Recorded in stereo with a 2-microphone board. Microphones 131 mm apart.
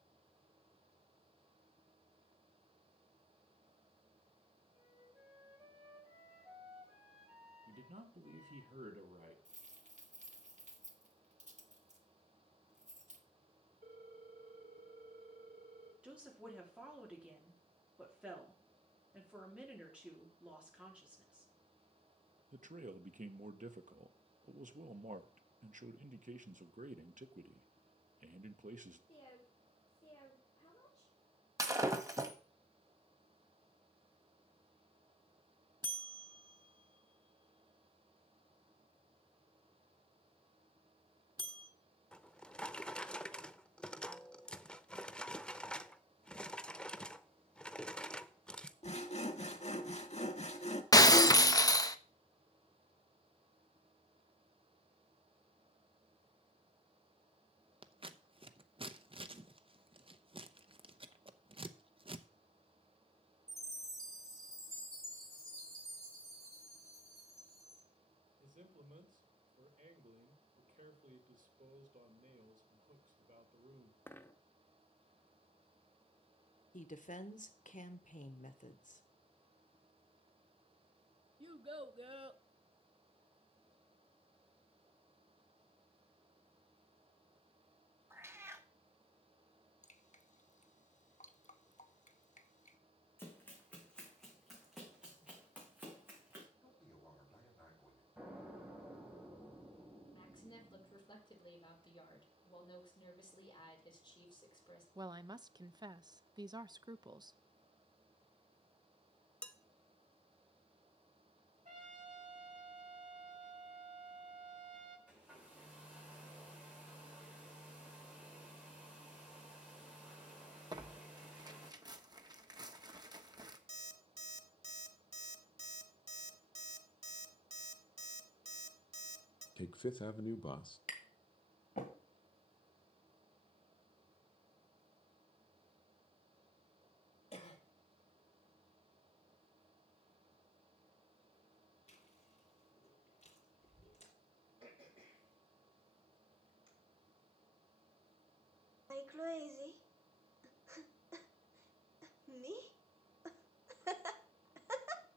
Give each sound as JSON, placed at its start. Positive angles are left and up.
{"t": 4.7, "sound": "a flute", "side_deg": -25, "distance_m": 6.0}
{"t": 7.7, "sound": "a man speaking", "side_deg": -70, "distance_m": 2.5}
{"t": 9.4, "sound": "keys jangling", "side_deg": -65, "distance_m": 2.5}
{"t": 13.8, "sound": "a ringtone", "side_deg": -80, "distance_m": 2.0}
{"t": 16.0, "sound": "a woman speaking", "side_deg": -10, "distance_m": 4.0}
{"t": 22.5, "sound": "a man speaking", "side_deg": -75, "distance_m": 1.1}
{"t": 29.1, "sound": "a woman speaking", "side_deg": 35, "distance_m": 4.0}
{"t": 31.6, "sound": "breaking glass", "side_deg": -25, "distance_m": 1.4}
{"t": 35.8, "sound": "a bell", "side_deg": -35, "distance_m": 1.4}
{"t": 42.1, "sound": "a drawer", "side_deg": 5, "distance_m": 0.7}
{"t": 48.8, "sound": "sawing", "side_deg": 55, "distance_m": 1.2}
{"t": 50.9, "sound": "breaking glass", "side_deg": 30, "distance_m": 0.6}
{"t": 57.8, "sound": "scissors", "side_deg": -45, "distance_m": 0.7}
{"t": 63.5, "sound": "a chime", "side_deg": -25, "distance_m": 4.0}
{"t": 68.4, "sound": "a man speaking", "side_deg": -80, "distance_m": 2.0}
{"t": 74.1, "sound": "a dropped coin", "side_deg": 15, "distance_m": 0.8}
{"t": 76.7, "sound": "a woman speaking", "side_deg": 75, "distance_m": 1.3}
{"t": 81.4, "sound": "a child speaking", "side_deg": -45, "distance_m": 0.8}
{"t": 88.1, "sound": "a cat meowing", "side_deg": -20, "distance_m": 0.9}
{"t": 89.8, "sound": "dripping", "side_deg": 70, "distance_m": 0.8}
{"t": 93.2, "sound": "running footsteps", "side_deg": 15, "distance_m": 4.0}
{"t": 96.6, "sound": "a man speaking", "side_deg": 5, "distance_m": 6.0}
{"t": 98.2, "sound": "an explosion", "side_deg": -10, "distance_m": 4.5}
{"t": 100.1, "sound": "a woman speaking", "side_deg": 35, "distance_m": 4.5}
{"t": 105.0, "sound": "a woman speaking", "side_deg": -30, "distance_m": 0.5}
{"t": 109.4, "sound": "dishes clattering", "side_deg": 10, "distance_m": 0.9}
{"t": 111.7, "sound": "a trumpet", "side_deg": -65, "distance_m": 3.5}
{"t": 115.1, "sound": "a hair dryer", "side_deg": -10, "distance_m": 4.0}
{"t": 120.7, "sound": "tearing paper", "side_deg": -30, "distance_m": 1.1}
{"t": 123.7, "sound": "an alarm clock", "side_deg": -50, "distance_m": 1.5}
{"t": 129.6, "sound": "a man speaking", "side_deg": 40, "distance_m": 0.6}
{"t": 130.9, "sound": "tapping", "side_deg": 75, "distance_m": 1.7}
{"t": 137.3, "sound": "a cough", "side_deg": 55, "distance_m": 2.0}
{"t": 141.9, "sound": "chewing", "side_deg": 60, "distance_m": 3.0}
{"t": 144.6, "sound": "throat clearing", "side_deg": -45, "distance_m": 4.0}
{"t": 148.9, "sound": "laughter", "side_deg": -20, "distance_m": 1.4}